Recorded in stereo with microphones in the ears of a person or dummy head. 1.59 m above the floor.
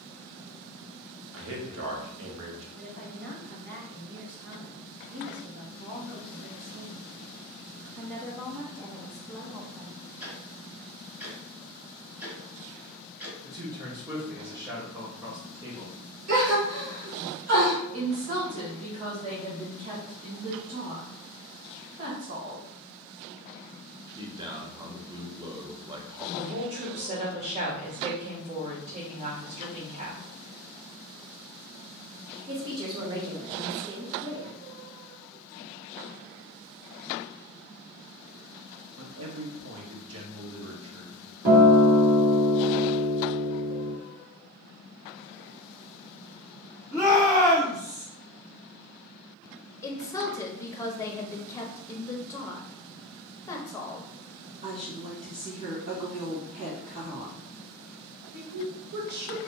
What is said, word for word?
I hit the dark, Cambridge. But if I do not come back in a year's time, you must give up all hope of their escape. Another moment and it was still open. The two turned swiftly as a shadow fell across the table. Insulted because they had been kept in the dark. That's all. Deep down on the blue glow like hollow. The whole troop set up a shout as Dick came forward, taking off his dripping cap. His features were regular and his skin clear. On every point of general literature. Lance! Insulted because they had been kept in the dark. That's all. I should like to see her ugly old head cut off. What should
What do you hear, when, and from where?
1.3 s a man speaking: 70° right (ahead or behind), 1.1 m
2.8 s a woman speaking: 50° right (ahead or behind), 1.3 m
8.0 s a woman speaking: 5° left (ahead or behind), 0.6 m
10.2 s ticking: 5° right (ahead or behind), 1.4 m
13.4 s a man speaking: 15° right (ahead or behind), 0.8 m
16.3 s a gasp: 80° right, 1.7 m
17.9 s a woman speaking: 40° right (ahead or behind), 1.1 m
24.2 s a man speaking: 20° right (ahead or behind), 0.9 m
26.4 s a woman speaking: 35° right (ahead or behind), 1.8 m
32.5 s a woman speaking: 25° right (ahead or behind), 1.0 m
39.0 s a man speaking: 75° right (ahead or behind), 1.1 m
41.5 s a guitar: 65° right (ahead or behind), 1.6 m
46.9 s a shout: 15° right (ahead or behind), 0.7 m
49.8 s a woman speaking: 20° left (ahead or behind), 0.7 m
54.6 s a woman speaking: 35° right (ahead or behind), 1.3 m
58.3 s a woman speaking: 55° right (ahead or behind), 1.1 m